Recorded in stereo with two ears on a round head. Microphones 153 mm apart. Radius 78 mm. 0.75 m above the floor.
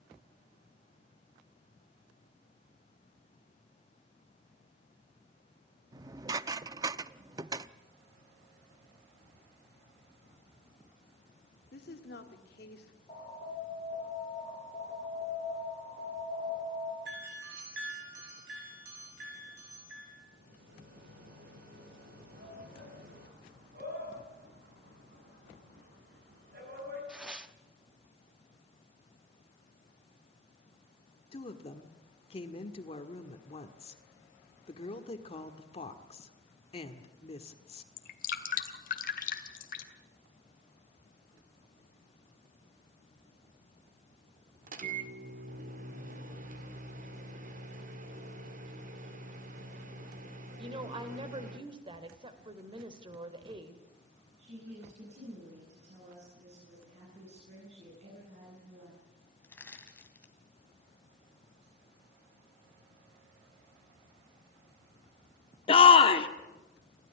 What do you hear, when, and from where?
5.9 s dishes clattering: 20° right (ahead or behind), 0.5 m
11.7 s a woman speaking: 65° left (ahead or behind), 2.5 m
13.1 s an alarm: 25° left (ahead or behind), 8 m
17.1 s a doorbell: 80° right, 8 m
20.3 s a rattle: 65° right (ahead or behind), 5 m
22.3 s a shout: 55° right (ahead or behind), 7.5 m
27.1 s tearing paper: 5° right (ahead or behind), 0.8 m
31.3 s a woman speaking: 40° left (ahead or behind), 1.6 m
38.0 s dripping: 50° left (ahead or behind), 2 m
44.7 s a microwave: 55° right (ahead or behind), 2.5 m
50.6 s a woman speaking: 30° right (ahead or behind), 2.5 m
54.4 s a woman speaking: 45° right (ahead or behind), 9 m
59.4 s crushing: 10° left (ahead or behind), 2.5 m
65.7 s a shout: 35° left (ahead or behind), 1.8 m